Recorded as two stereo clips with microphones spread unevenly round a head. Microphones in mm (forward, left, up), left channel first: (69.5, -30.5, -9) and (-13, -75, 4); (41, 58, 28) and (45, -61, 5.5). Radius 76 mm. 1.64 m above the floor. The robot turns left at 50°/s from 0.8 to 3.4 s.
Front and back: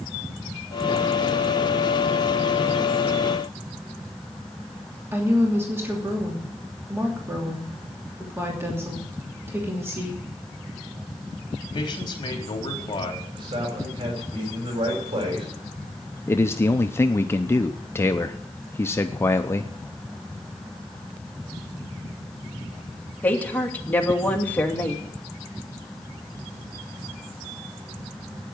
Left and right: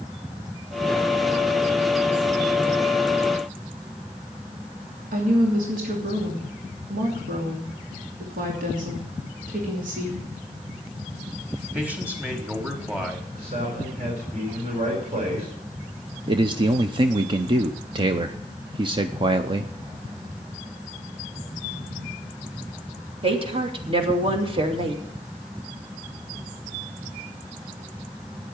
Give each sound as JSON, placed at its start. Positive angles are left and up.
{"t": 5.1, "sound": "a woman speaking", "azimuth_deg": -90, "distance_m": 3.0}
{"t": 11.7, "sound": "a man speaking", "azimuth_deg": -10, "distance_m": 4.0}
{"t": 13.3, "sound": "a man speaking", "azimuth_deg": -140, "distance_m": 4.5}
{"t": 16.3, "sound": "a man speaking", "azimuth_deg": -35, "distance_m": 0.8}
{"t": 23.2, "sound": "a woman speaking", "azimuth_deg": -45, "distance_m": 2.5}